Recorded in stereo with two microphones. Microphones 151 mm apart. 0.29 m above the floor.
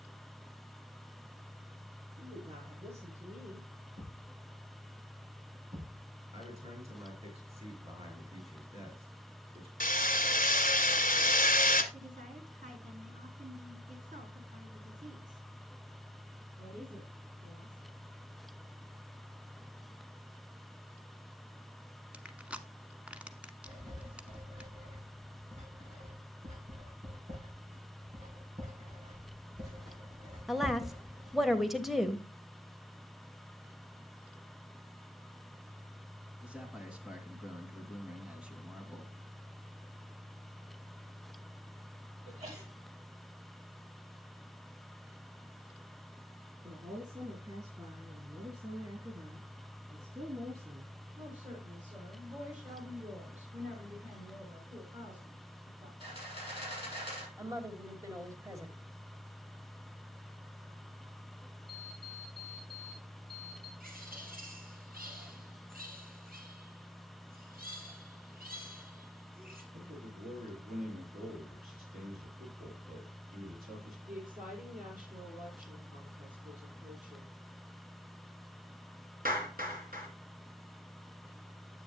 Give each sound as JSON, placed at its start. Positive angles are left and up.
{"t": 2.2, "sound": "a woman speaking", "side_deg": -40, "distance_m": 6.0}
{"t": 4.0, "sound": "a thud", "side_deg": -50, "distance_m": 3.5}
{"t": 6.3, "sound": "a man speaking", "side_deg": -40, "distance_m": 5.0}
{"t": 9.8, "sound": "hammering", "side_deg": 65, "distance_m": 1.3}
{"t": 11.9, "sound": "a woman speaking", "side_deg": -55, "distance_m": 3.0}
{"t": 16.6, "sound": "a woman speaking", "side_deg": -75, "distance_m": 6.5}
{"t": 22.1, "sound": "crushing", "side_deg": -10, "distance_m": 0.7}
{"t": 23.6, "sound": "writing", "side_deg": -55, "distance_m": 5.0}
{"t": 30.5, "sound": "a woman speaking", "side_deg": 0, "distance_m": 1.0}
{"t": 36.4, "sound": "a man speaking", "side_deg": -5, "distance_m": 2.5}
{"t": 42.2, "sound": "a sneeze", "side_deg": -50, "distance_m": 7.0}
{"t": 46.6, "sound": "a woman speaking", "side_deg": -30, "distance_m": 3.5}
{"t": 51.2, "sound": "a woman speaking", "side_deg": -55, "distance_m": 4.5}
{"t": 56.0, "sound": "a camera shutter", "side_deg": -40, "distance_m": 6.0}
{"t": 57.4, "sound": "a woman speaking", "side_deg": -20, "distance_m": 1.4}
{"t": 61.7, "sound": "an alarm clock", "side_deg": -80, "distance_m": 3.0}
{"t": 63.8, "sound": "a bird", "side_deg": -75, "distance_m": 2.5}
{"t": 69.7, "sound": "a man speaking", "side_deg": -70, "distance_m": 5.5}
{"t": 74.1, "sound": "a woman speaking", "side_deg": -65, "distance_m": 6.5}
{"t": 79.2, "sound": "a clap", "side_deg": -70, "distance_m": 4.0}